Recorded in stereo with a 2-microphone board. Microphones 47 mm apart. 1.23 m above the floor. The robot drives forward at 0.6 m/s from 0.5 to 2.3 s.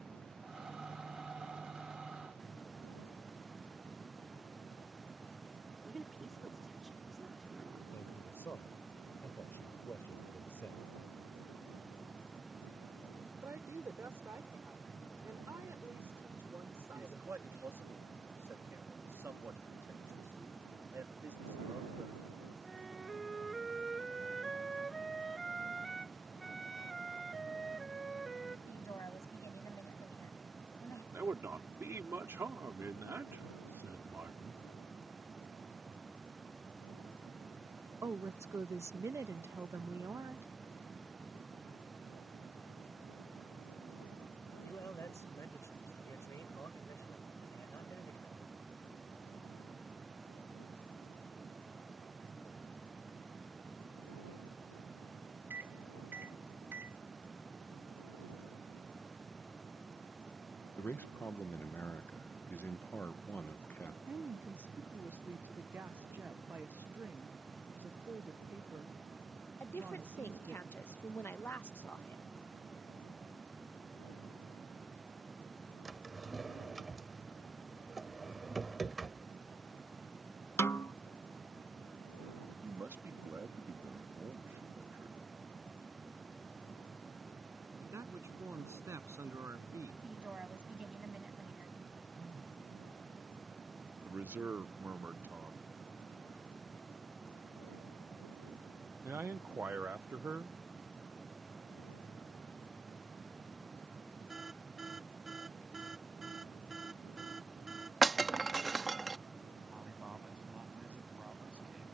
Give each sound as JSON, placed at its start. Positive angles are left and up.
{"t": 5.8, "sound": "a woman speaking", "side_deg": -15}
{"t": 7.9, "sound": "a man speaking", "side_deg": 65}
{"t": 13.4, "sound": "a woman speaking", "side_deg": -65}
{"t": 16.9, "sound": "a man speaking", "side_deg": -60}
{"t": 22.6, "sound": "a flute", "side_deg": 5}
{"t": 28.7, "sound": "a woman speaking", "side_deg": 80}
{"t": 31.1, "sound": "a man speaking", "side_deg": -60}
{"t": 38.0, "sound": "a woman speaking", "side_deg": -75}
{"t": 44.6, "sound": "a man speaking", "side_deg": 85}
{"t": 55.5, "sound": "a microwave", "side_deg": -50}
{"t": 60.8, "sound": "a man speaking", "side_deg": 45}
{"t": 64.1, "sound": "a woman speaking", "side_deg": -50}
{"t": 69.6, "sound": "a woman speaking", "side_deg": 50}
{"t": 75.8, "sound": "a drawer", "side_deg": -5}
{"t": 80.6, "sound": "a snare drum", "side_deg": 70}
{"t": 82.6, "sound": "a man speaking", "side_deg": -50}
{"t": 87.8, "sound": "a man speaking", "side_deg": -90}
{"t": 90.0, "sound": "a woman speaking", "side_deg": -25}
{"t": 92.2, "sound": "a phone buzzing", "side_deg": 5}
{"t": 94.0, "sound": "a man speaking", "side_deg": -40}
{"t": 99.0, "sound": "a man speaking", "side_deg": -50}
{"t": 104.3, "sound": "an alarm", "side_deg": -10}
{"t": 108.0, "sound": "breaking glass", "side_deg": 10}
{"t": 109.7, "sound": "a man speaking", "side_deg": -25}